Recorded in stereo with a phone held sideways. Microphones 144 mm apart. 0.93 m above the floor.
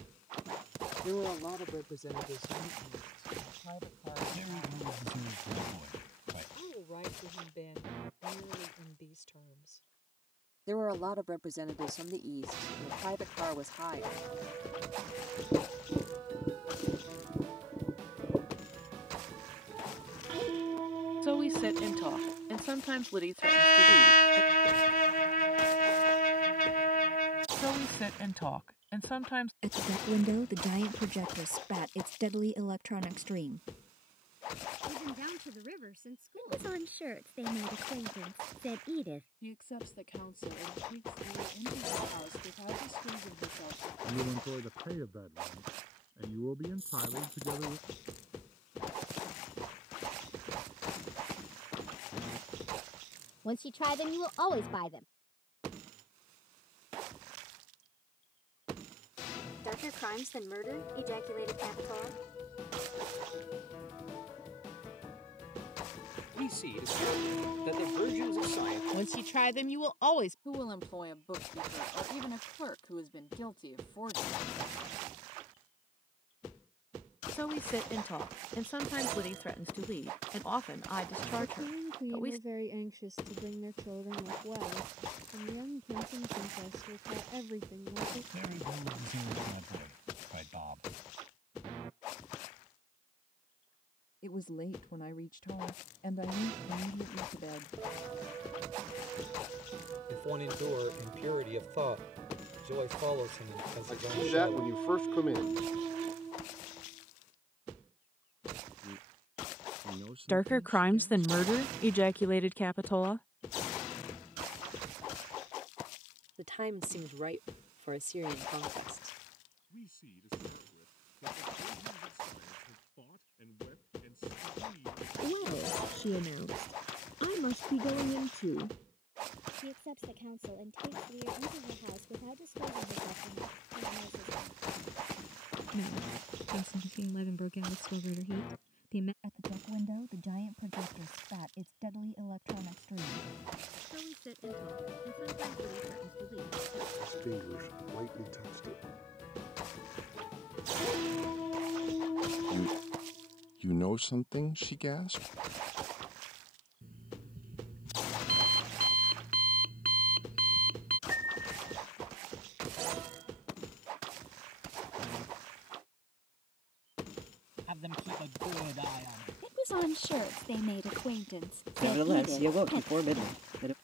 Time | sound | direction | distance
1.0 | a woman speaking | 10° left (ahead or behind) | ?
4.3 | a man speaking | 60° right (ahead or behind) | ?
6.5 | a woman speaking | 55° left (ahead or behind) | ?
10.7 | a woman speaking | 25° right (ahead or behind) | ?
15.5 | tapping | 5° left (ahead or behind) | ?
21.2 | a woman speaking | 10° right (ahead or behind) | ?
23.4 | a trumpet | 80° left | ?
27.6 | a woman speaking | 10° left (ahead or behind) | ?
29.6 | a woman speaking | 65° right (ahead or behind) | ?
34.9 | a woman speaking | 70° right (ahead or behind) | ?
36.4 | a woman speaking | 10° right (ahead or behind) | ?
39.4 | a woman speaking | 70° left (ahead or behind) | ?
44.1 | a man speaking | 20° right (ahead or behind) | ?
46.8 | a dropped coin | 40° right (ahead or behind) | ?
53.5 | a woman speaking | 30° left (ahead or behind) | ?
59.6 | a woman speaking | 20° left (ahead or behind) | ?
66.4 | a man speaking | 80° left | ?
68.9 | a woman speaking | 60° left (ahead or behind) | ?
70.5 | a woman speaking | 30° left (ahead or behind) | ?
77.3 | a woman speaking | 15° left (ahead or behind) | ?
81.4 | a woman speaking | 25° right (ahead or behind) | ?
88.3 | a man speaking | 65° right (ahead or behind) | ?
94.2 | a woman speaking | 65° left (ahead or behind) | ?
100.1 | a man speaking | 60° right (ahead or behind) | ?
103.9 | a man speaking | 10° left (ahead or behind) | ?
108.8 | a man speaking | 40° right (ahead or behind) | ?
110.3 | a woman speaking | 10° left (ahead or behind) | ?
116.4 | a woman speaking | 55° right (ahead or behind) | ?
119.7 | a man speaking | 75° left (ahead or behind) | ?
125.2 | a woman speaking | 50° left (ahead or behind) | ?
129.6 | a woman speaking | 75° right (ahead or behind) | ?
135.7 | a woman speaking | 65° left (ahead or behind) | ?
139.2 | a woman speaking | 55° right (ahead or behind) | ?
143.9 | a woman speaking | 10° right (ahead or behind) | ?
147.0 | a man speaking | 20° left (ahead or behind) | ?
152.5 | a man speaking | 40° left (ahead or behind) | ?
156.8 | an alarm clock | 80° right | ?
161.1 | a piano | 20° right (ahead or behind) | ?
167.7 | a man speaking | 60° right (ahead or behind) | ?
169.4 | a woman speaking | 40° left (ahead or behind) | ?
171.8 | a man speaking | 50° right (ahead or behind) | ?